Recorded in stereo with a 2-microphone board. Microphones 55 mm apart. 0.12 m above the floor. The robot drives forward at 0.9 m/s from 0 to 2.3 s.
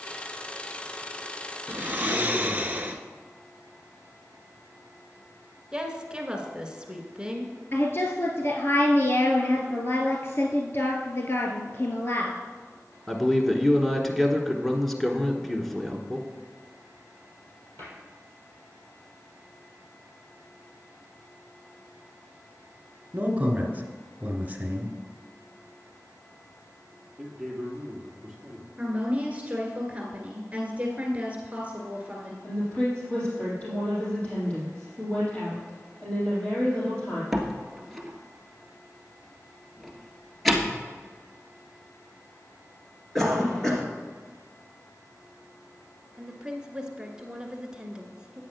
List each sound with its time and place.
1.7 s snoring: 30° right (ahead or behind), 0.8 m
5.7 s a woman speaking: 15° right (ahead or behind), 1.3 m
7.7 s a woman speaking: 50° left (ahead or behind), 1.9 m
13.1 s a man speaking: 5° left (ahead or behind), 1.2 m
17.8 s a cupboard door: 55° left (ahead or behind), 4 m
23.1 s a man speaking: 30° right (ahead or behind), 1.5 m
27.2 s a man speaking: 10° left (ahead or behind), 3 m
28.8 s a woman speaking: 25° right (ahead or behind), 1.8 m
32.4 s a woman speaking: 25° left (ahead or behind), 4 m
37.3 s a door slam: centre (ahead or behind), 1.4 m
43.1 s a cough: 10° left (ahead or behind), 1.9 m
46.2 s a woman speaking: 10° right (ahead or behind), 1.3 m